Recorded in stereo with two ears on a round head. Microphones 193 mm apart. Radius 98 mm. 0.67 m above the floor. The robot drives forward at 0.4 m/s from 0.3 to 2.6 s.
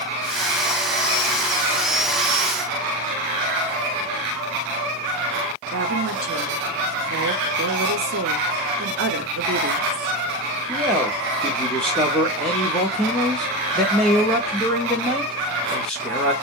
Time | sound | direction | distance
5.7 | a woman speaking | 55° right (ahead or behind) | 2.0 m
10.7 | a man speaking | 5° left (ahead or behind) | 1.2 m